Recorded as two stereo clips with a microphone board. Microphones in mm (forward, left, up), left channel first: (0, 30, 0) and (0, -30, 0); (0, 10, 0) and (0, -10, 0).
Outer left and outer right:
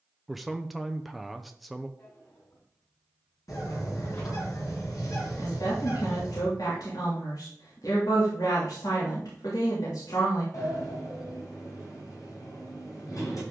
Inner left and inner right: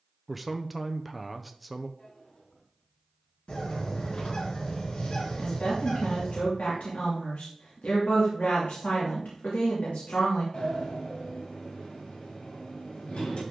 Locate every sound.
0.3 s a man speaking: centre (ahead or behind), 0.5 m
2.0 s a drawer: 55° left (ahead or behind), 6 m
3.5 s a bird: 65° left (ahead or behind), 5 m
5.4 s a woman speaking: 80° left, 2.5 m
10.5 s a sliding door: 70° left (ahead or behind), 4 m